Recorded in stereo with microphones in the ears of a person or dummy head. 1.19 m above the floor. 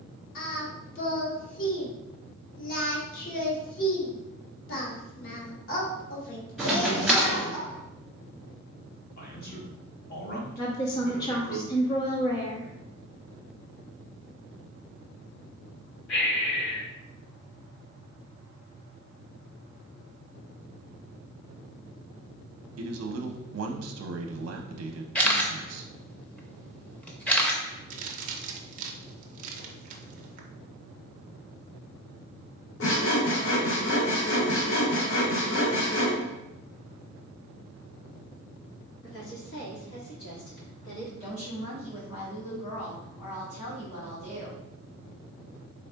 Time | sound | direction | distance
0.3 | singing | 50° left (ahead or behind) | 1.1 m
6.6 | a crack | 5° left (ahead or behind) | 1.5 m
9.2 | a man speaking | 45° left (ahead or behind) | 0.8 m
10.6 | a woman speaking | 20° left (ahead or behind) | 0.5 m
16.1 | breathing | 75° left (ahead or behind) | 1.5 m
22.8 | a man speaking | 90° right | 0.6 m
25.1 | a camera shutter | 10° left (ahead or behind) | 0.8 m
27.9 | a crack | 45° right (ahead or behind) | 0.6 m
32.8 | sawing | 65° left (ahead or behind) | 0.7 m
39.0 | a woman speaking | 80° left | 2.0 m
41.2 | a woman speaking | 55° left (ahead or behind) | 1.7 m